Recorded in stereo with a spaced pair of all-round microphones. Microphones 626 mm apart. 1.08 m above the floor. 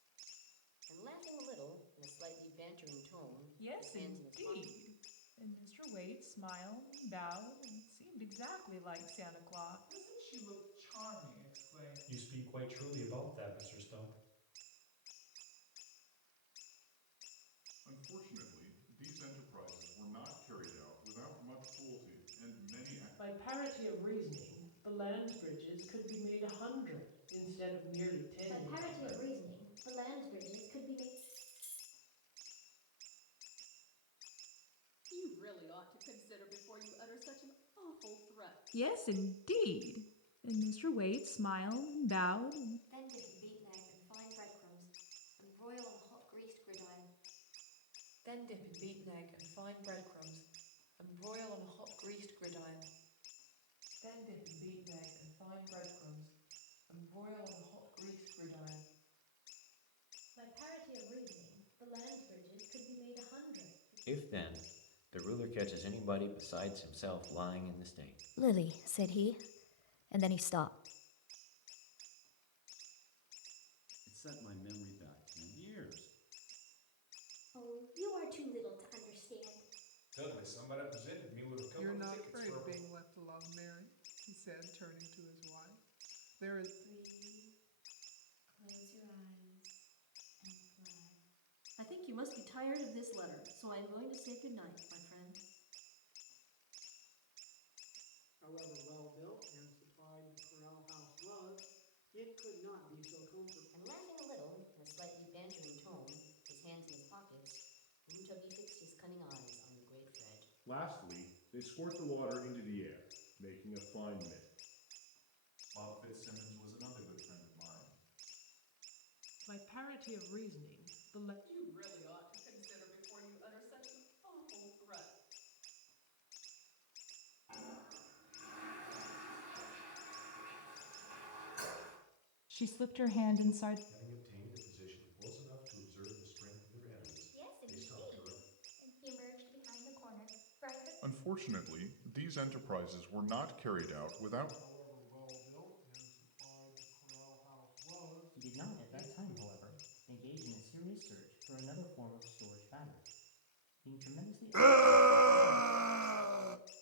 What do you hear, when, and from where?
0.9 s a woman speaking: 75° right (ahead or behind), 1.6 m
3.6 s a woman speaking: 55° left (ahead or behind), 1.4 m
9.9 s a woman speaking: 70° right (ahead or behind), 8.5 m
12.1 s a man speaking: 75° right (ahead or behind), 5 m
17.9 s a man speaking: 65° right (ahead or behind), 8 m
23.2 s a woman speaking: 55° left (ahead or behind), 2 m
28.5 s a woman speaking: 30° left (ahead or behind), 2.5 m
31.2 s keys jangling: 40° left (ahead or behind), 4.5 m
35.1 s a woman speaking: 5° left (ahead or behind), 2.5 m
38.7 s a woman speaking: 25° left (ahead or behind), 0.5 m
42.9 s a woman speaking: 35° left (ahead or behind), 2.5 m
48.2 s a woman speaking: 75° right (ahead or behind), 2 m
54.0 s a woman speaking: 55° right (ahead or behind), 2.5 m
60.4 s a woman speaking: 60° right (ahead or behind), 2 m
64.1 s a man speaking: 65° left (ahead or behind), 1.3 m
68.4 s a woman speaking: 65° left (ahead or behind), 0.5 m
74.1 s a man speaking: 20° left (ahead or behind), 1.7 m
77.5 s a woman speaking: centre (ahead or behind), 3 m
80.1 s a man speaking: 55° left (ahead or behind), 5.5 m
81.8 s a woman speaking: 45° right (ahead or behind), 1.1 m
86.8 s a woman speaking: 50° right (ahead or behind), 6 m
91.8 s a woman speaking: 30° right (ahead or behind), 2 m
98.4 s a man speaking: 20° left (ahead or behind), 3.5 m
103.7 s a woman speaking: 60° left (ahead or behind), 2.5 m
110.7 s a man speaking: 20° left (ahead or behind), 1.5 m
115.7 s a man speaking: 45° right (ahead or behind), 7.5 m
119.5 s a woman speaking: 25° left (ahead or behind), 1.4 m
121.4 s a woman speaking: 70° left (ahead or behind), 6.5 m
127.5 s a toilet flushing: 40° right (ahead or behind), 4 m
132.5 s a woman speaking: 45° left (ahead or behind), 0.5 m
133.9 s a man speaking: 65° right (ahead or behind), 7.5 m
137.3 s a woman speaking: 70° right (ahead or behind), 1.5 m
139.0 s a woman speaking: 5° left (ahead or behind), 4 m
141.0 s a man speaking: 65° right (ahead or behind), 1.0 m
144.6 s a man speaking: 45° left (ahead or behind), 4.5 m
148.4 s a man speaking: 50° left (ahead or behind), 1.3 m
154.5 s a shout: 30° right (ahead or behind), 1.0 m